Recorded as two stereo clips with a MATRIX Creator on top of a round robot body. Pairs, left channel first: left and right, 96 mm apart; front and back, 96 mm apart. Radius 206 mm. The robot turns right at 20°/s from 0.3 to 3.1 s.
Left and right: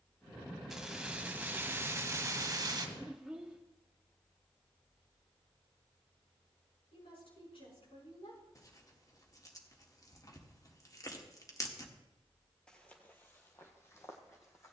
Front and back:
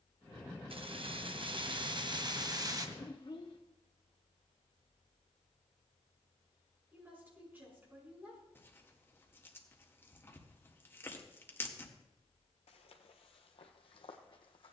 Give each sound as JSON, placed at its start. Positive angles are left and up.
{"t": 0.7, "sound": "keys jangling", "azimuth_deg": 180, "distance_m": 1.5}
{"t": 3.0, "sound": "a child speaking", "azimuth_deg": -10, "distance_m": 1.1}
{"t": 6.9, "sound": "a woman speaking", "azimuth_deg": 110, "distance_m": 5.5}
{"t": 8.6, "sound": "tearing paper", "azimuth_deg": 55, "distance_m": 1.9}
{"t": 12.7, "sound": "footsteps", "azimuth_deg": 10, "distance_m": 0.6}